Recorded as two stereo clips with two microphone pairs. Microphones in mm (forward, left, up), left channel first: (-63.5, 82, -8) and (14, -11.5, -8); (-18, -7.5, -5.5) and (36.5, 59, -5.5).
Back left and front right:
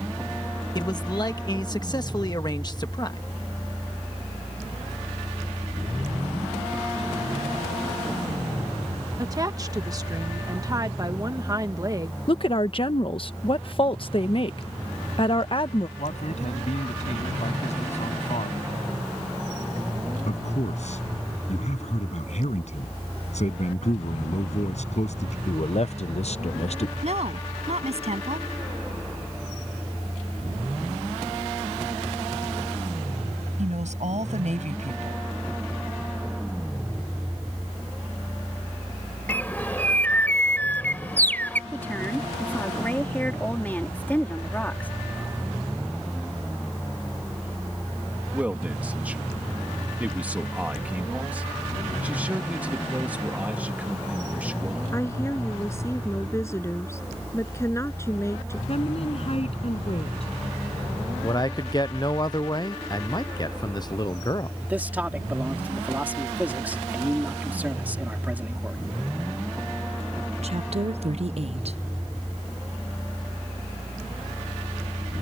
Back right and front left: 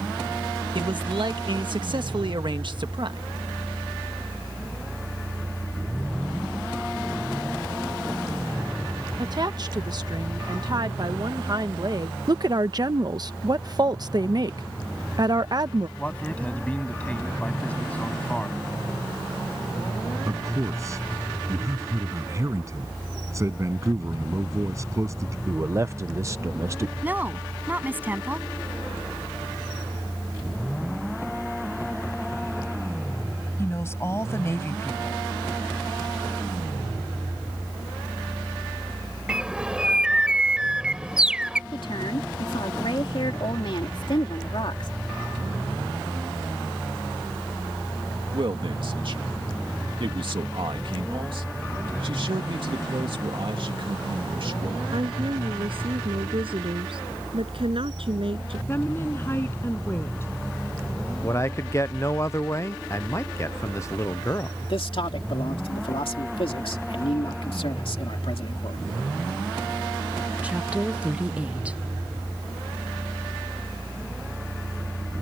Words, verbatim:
It was like a successfully arranged surprise. Attached to the string and tied by one hind leg. Look at our generals, what faults they make. At our admiral. Lockheed has been detained by business on the farm. Of course. You have heard about Harrington, said Vancouver in a low voice close to... You were left in this domestic... No, not Miss Temple. He knows all the Navy people. He turned and saw a gray-haired old man extended on the rocks. Well then, sunshine. It was so I came also. She showed me to the place where I should come home where she was. I hear you receive no visitors, but cannot you make to feminine height and weight? What I could get no other way, I might get from this little girl. This topic belongs to the philosophy of physics and need not concern us in our present inquiry. Chapter thirty-eight.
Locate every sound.
0.8 s a man speaking: 75° left
9.2 s a woman speaking: 10° left
12.3 s a woman speaking: 90° left
16.0 s a man speaking: 155° left
20.3 s a man speaking: 105° left
25.5 s a man speaking: 105° left
27.0 s a woman speaking: 20° right
33.6 s a woman speaking: 70° right
39.3 s a bird: 100° left
41.7 s a woman speaking: 155° right
48.3 s a man speaking: 30° left
54.9 s a woman speaking: 60° left
58.7 s a woman speaking: 165° left
61.2 s a man speaking: 175° left
64.6 s a man speaking: 130° right
70.4 s a woman speaking: 20° right